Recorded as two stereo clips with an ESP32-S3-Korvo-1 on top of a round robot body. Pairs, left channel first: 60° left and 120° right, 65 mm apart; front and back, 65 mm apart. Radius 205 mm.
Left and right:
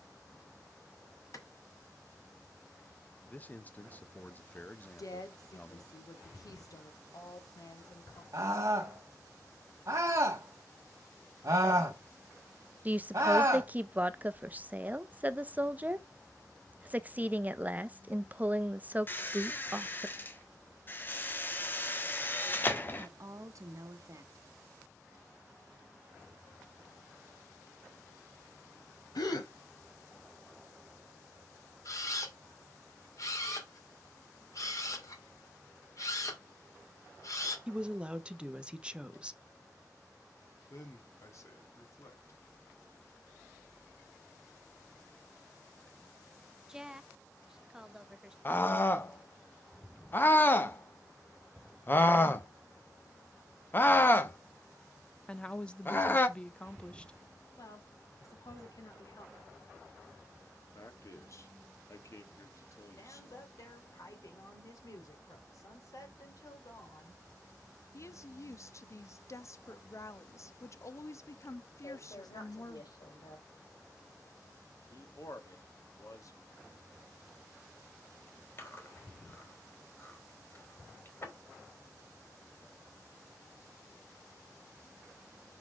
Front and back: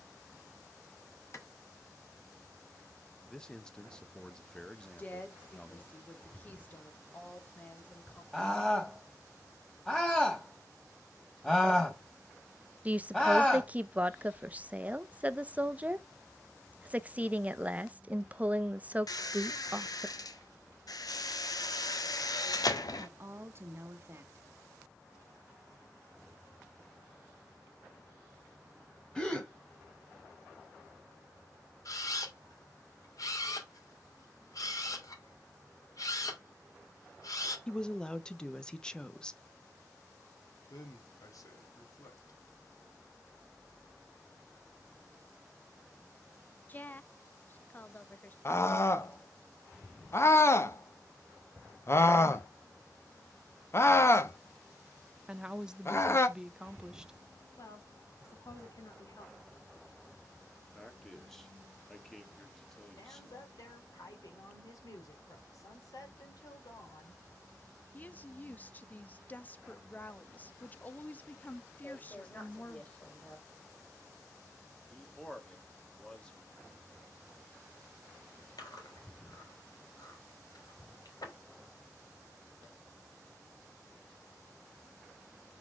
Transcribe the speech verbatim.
This instance affords a fair example. Dead intimacy was the keystone of all plans and conflicts. Ah! Ah! Ah! Do you suppose ah! they keep vodka for sale? Said the soldier, succeeding at last in pulling the soaked boot off the... But all to no effect. He was allowed to do as he chose. Then, I say, reflect. Jack, she called over her speaker. Ah! Ah! Ah! Ah! And how is the business ah! to be accomplished? Well, I suppose it cannot be helped. Fact is, I came here to tell you so. Stands up down piping on his music from sunset until dawn. He is used to these desperate rallies, which always become fiercer and more... The orbit was ready.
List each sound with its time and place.
1.3 s a clap: 40° left, 2.5 m
3.2 s a man speaking: 60° left, 0.9 m
4.8 s a woman speaking: 65° left, 1.8 m
8.3 s a scream: 90° right, 1.8 m
12.8 s a woman speaking: 145° right, 0.8 m
19.1 s a squeak: straight ahead, 1.2 m
22.9 s a woman speaking: 140° right, 1.0 m
29.1 s a gasp: 75° left, 1.0 m
31.9 s a camera shutter: 25° left, 2.5 m
37.7 s a woman speaking: 65° right, 1.0 m
40.7 s a man speaking: 25° left, 2.5 m
46.7 s a woman speaking: 45° right, 0.7 m
48.5 s a scream: 20° left, 1.2 m
55.3 s a woman speaking: 115° left, 0.9 m
57.6 s a woman speaking: 30° left, 1.8 m
60.7 s a man speaking: 80° left, 1.7 m
63.0 s a woman speaking: 25° left, 2.5 m
67.9 s a woman speaking: 55° left, 0.8 m
71.8 s a woman speaking: 70° left, 3 m
74.9 s a man speaking: 75° left, 1.7 m
78.6 s chewing: 5° left, 3.5 m